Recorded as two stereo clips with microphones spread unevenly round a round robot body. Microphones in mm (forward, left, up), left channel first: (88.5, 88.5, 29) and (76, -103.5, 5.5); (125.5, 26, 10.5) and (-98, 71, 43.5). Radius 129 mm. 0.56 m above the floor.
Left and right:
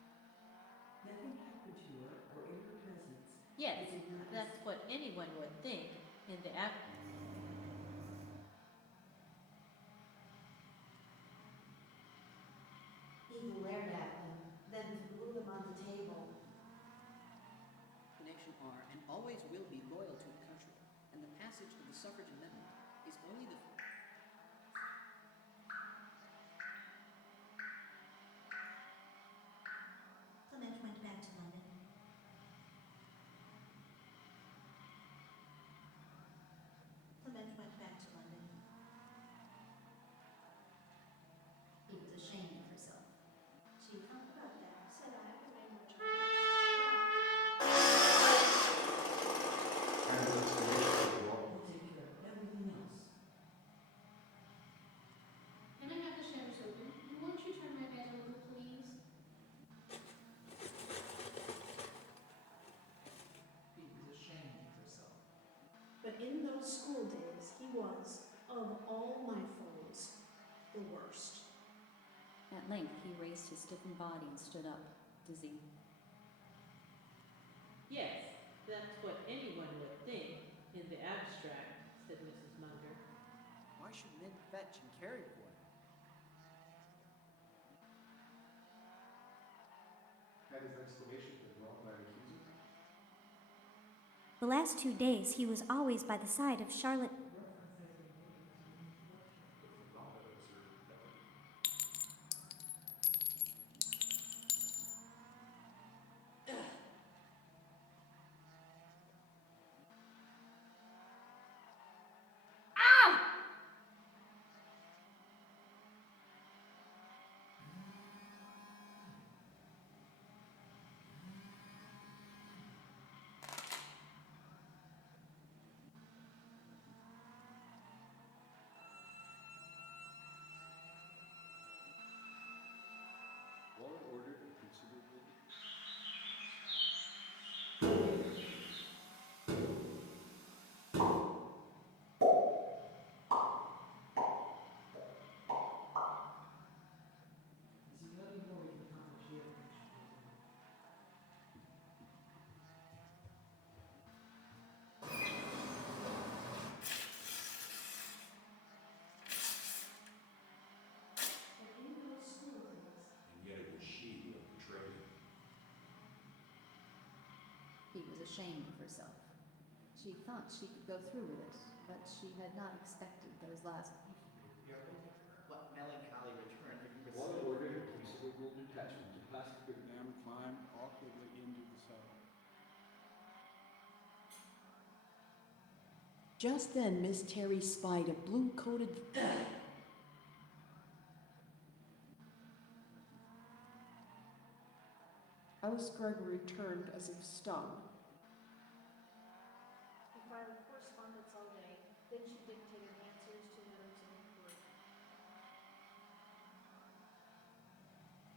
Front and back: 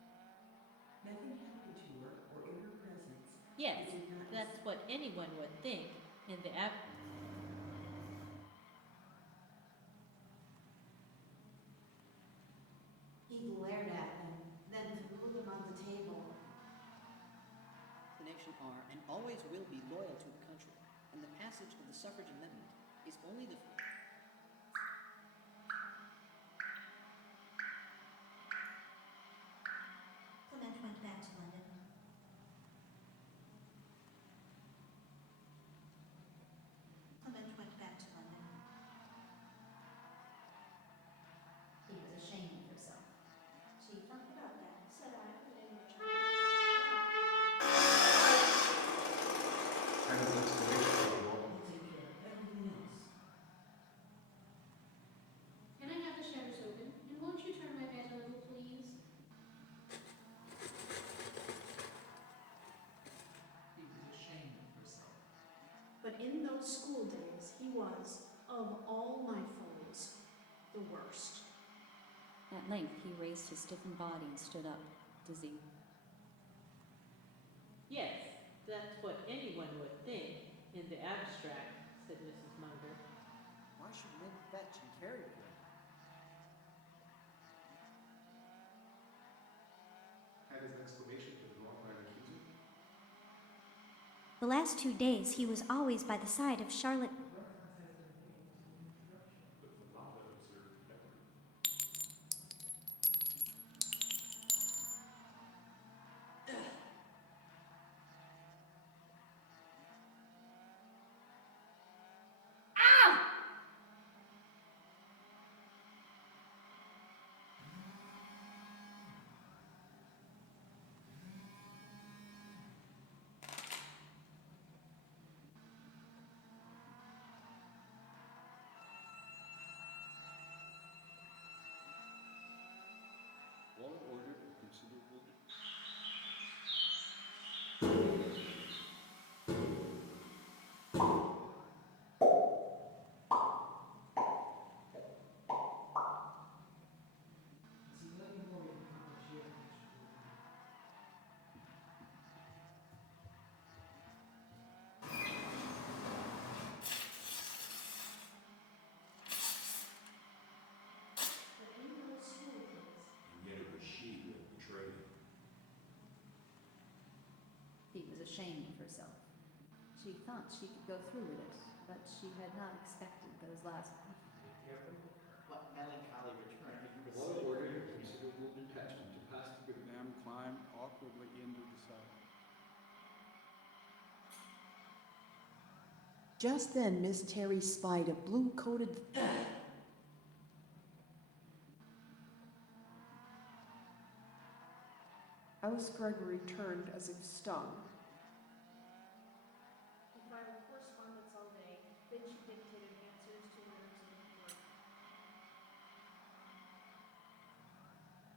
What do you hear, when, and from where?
1.0 s a woman speaking: 135° left, 4.5 m
3.6 s a woman speaking: 140° left, 1.0 m
6.9 s a microwave: 110° right, 0.5 m
13.3 s a woman speaking: 155° left, 2.5 m
18.2 s a man speaking: 115° left, 1.0 m
23.8 s dripping: 145° left, 1.2 m
30.5 s a woman speaking: 130° right, 3 m
37.2 s a woman speaking: 170° left, 2 m
41.9 s a woman speaking: 115° right, 3 m
44.3 s a woman speaking: 85° right, 7 m
46.0 s a trumpet: 60° right, 3 m
47.6 s a drill: 15° left, 2.5 m
50.1 s a man speaking: 45° right, 4 m
51.5 s a man speaking: 140° right, 7 m
55.8 s a woman speaking: 140° right, 7 m
59.9 s cutlery clinking: 25° left, 1.0 m
63.8 s a woman speaking: 175° right, 4.5 m
66.0 s a woman speaking: 145° right, 2 m
72.5 s a woman speaking: 120° left, 0.8 m
77.9 s a woman speaking: 120° right, 1.1 m
83.8 s a man speaking: 20° right, 1.2 m
90.5 s a man speaking: 155° left, 5 m
94.4 s a woman speaking: 65° right, 0.6 m
97.3 s a woman speaking: 140° right, 4 m
99.6 s a man speaking: 125° right, 6 m
101.6 s a clink: 70° left, 0.6 m
106.5 s a gasp: 20° left, 2.5 m
112.8 s a shout: 175° right, 0.7 m
117.6 s a phone buzzing: 125° left, 3.5 m
123.4 s a pop: 10° left, 1.5 m
128.7 s a violin: 135° right, 6.5 m
133.8 s a man speaking: 145° left, 1.2 m
135.5 s a bird: 175° right, 7 m
137.8 s tapping: 90° right, 2 m
141.0 s a pop: 95° right, 5 m
147.9 s a man speaking: straight behind, 6.5 m
151.6 s a cupboard door: 130° right, 1.7 m
155.0 s a bird: 30° right, 3 m
156.8 s tearing paper: 60° left, 1.5 m
161.6 s a woman speaking: 135° left, 3 m
163.2 s a man speaking: 130° right, 6.5 m
167.9 s a woman speaking: 65° right, 1.2 m
174.0 s a man speaking: 110° right, 3 m
175.5 s a man speaking: 105° right, 4.5 m
177.1 s a man speaking: 150° left, 6.5 m
179.8 s a man speaking: 55° left, 1.1 m
184.3 s a squeak: 130° right, 4 m
186.4 s a woman speaking: 100° left, 0.7 m
189.1 s a gasp: 80° right, 5 m
195.6 s a woman speaking: 35° left, 1.2 m
200.1 s a woman speaking: 20° left, 1.9 m
204.5 s a squeak: 145° left, 0.8 m